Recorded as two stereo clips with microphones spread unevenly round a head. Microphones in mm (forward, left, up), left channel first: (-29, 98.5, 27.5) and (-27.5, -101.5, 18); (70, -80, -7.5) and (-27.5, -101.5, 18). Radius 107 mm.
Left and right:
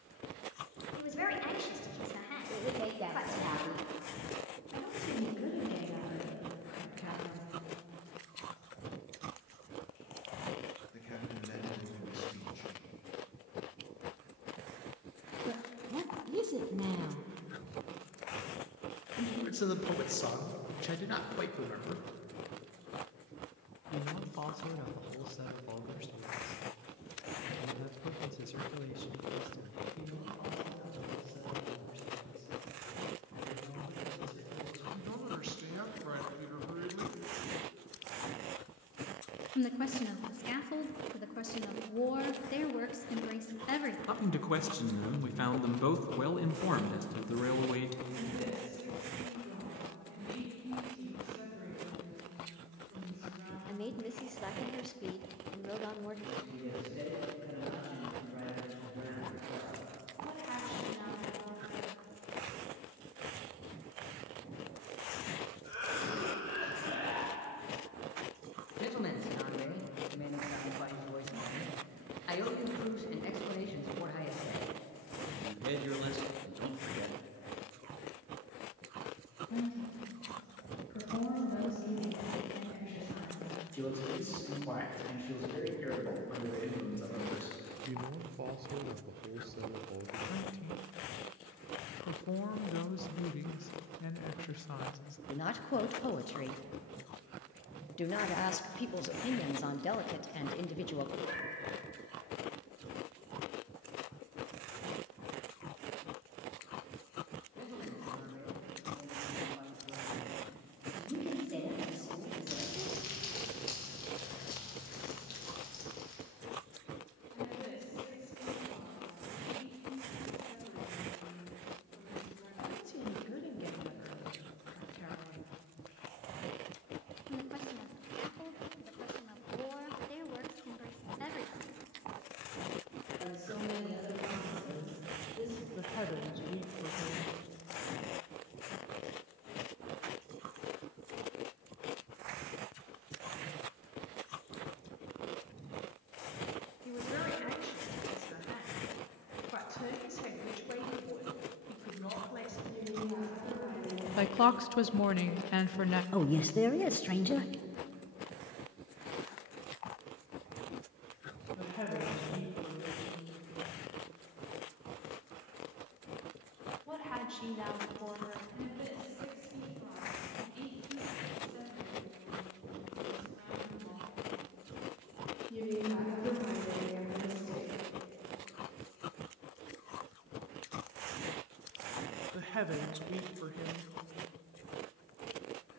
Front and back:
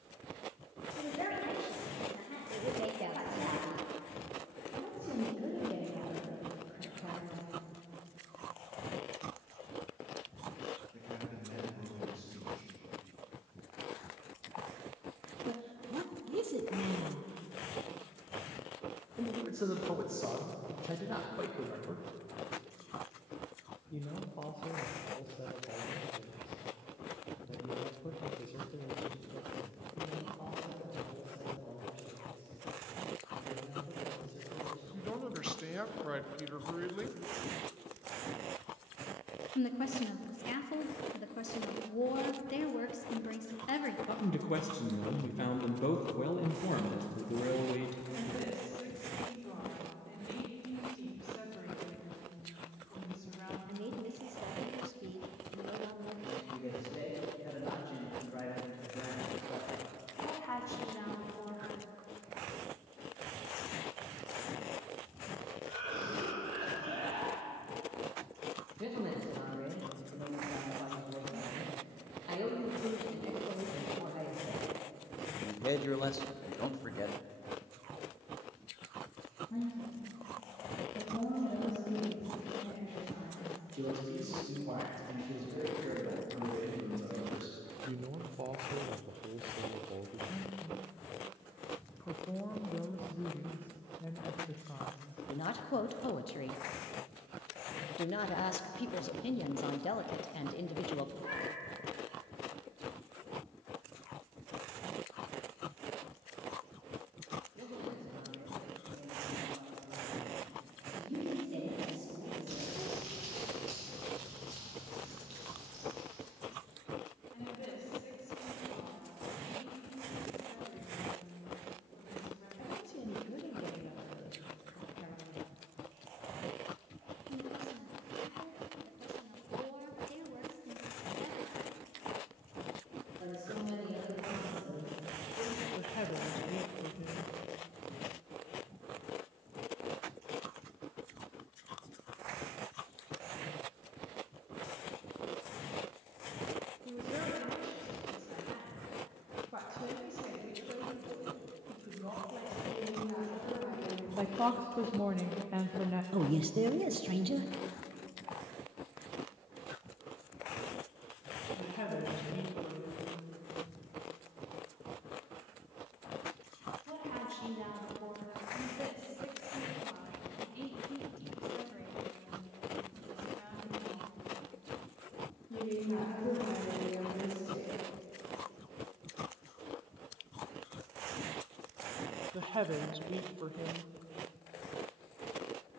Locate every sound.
1.0 s a man speaking: 80° left, 1.6 m
2.5 s a woman speaking: 160° right, 0.9 m
4.7 s a woman speaking: 110° left, 1.6 m
10.9 s a man speaking: 130° left, 1.9 m
15.5 s a woman speaking: 160° right, 0.8 m
19.2 s a man speaking: 125° left, 1.1 m
23.9 s a man speaking: 85° left, 0.7 m
29.9 s a man speaking: 95° left, 4 m
34.9 s a man speaking: 85° right, 1.1 m
39.5 s a woman speaking: 35° left, 0.6 m
44.1 s a man speaking: 60° left, 0.7 m
48.0 s a woman speaking: 40° right, 5 m
53.7 s a woman speaking: straight behind, 0.6 m
56.3 s a man speaking: 45° right, 3 m
60.2 s a woman speaking: 45° right, 3 m
65.6 s a cough: 155° right, 4.5 m
68.8 s a man speaking: 125° left, 1.5 m
75.4 s a man speaking: 50° right, 0.7 m
79.5 s a woman speaking: 80° left, 2.5 m
83.7 s a man speaking: 170° left, 3.5 m
87.8 s a man speaking: 130° right, 0.6 m
90.3 s a woman speaking: 95° left, 0.6 m
95.3 s a woman speaking: 30° left, 0.6 m
101.2 s a cat meowing: 20° right, 3.5 m
107.5 s a man speaking: 165° right, 3 m
111.0 s a woman speaking: 175° right, 3.5 m
112.5 s crumpling: 140° left, 2 m
117.3 s a woman speaking: 15° left, 5 m
122.6 s a woman speaking: 50° left, 1.2 m
127.3 s a woman speaking: 175° left, 0.8 m
133.2 s a woman speaking: 165° right, 4 m
135.8 s a woman speaking: 20° left, 0.8 m
146.8 s a man speaking: 130° left, 1.8 m
152.7 s a woman speaking: 20° right, 5.5 m
154.2 s a woman speaking: 110° left, 0.5 m
156.1 s a man speaking: 170° left, 0.5 m
161.6 s a woman speaking: 20° left, 2.0 m
166.9 s a woman speaking: 175° right, 1.9 m
168.5 s a woman speaking: 100° right, 3.5 m
175.5 s a woman speaking: straight ahead, 2.5 m
182.3 s a woman speaking: 125° right, 0.6 m